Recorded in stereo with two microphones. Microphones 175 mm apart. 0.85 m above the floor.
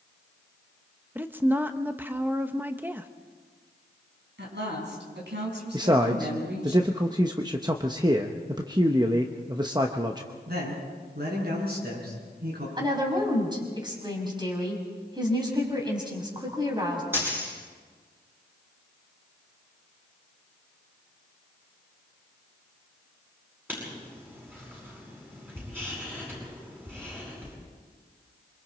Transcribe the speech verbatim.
But it's not in the power of my gift. Besides, the difficulties which are toppers here are peculiarly of a psychological. Another wound! Exclaimed Daly. His newspaper instincts quickly aroused.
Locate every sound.
1.1 s a woman speaking: 10° right (ahead or behind), 0.9 m
4.4 s a woman speaking: 85° right, 6 m
5.7 s a man speaking: 25° right (ahead or behind), 1.0 m
10.5 s a man speaking: 65° right (ahead or behind), 8.5 m
12.8 s a woman speaking: 25° right (ahead or behind), 5.5 m
17.1 s a dropped coin: 15° right (ahead or behind), 7 m
23.7 s writing: 10° right (ahead or behind), 9 m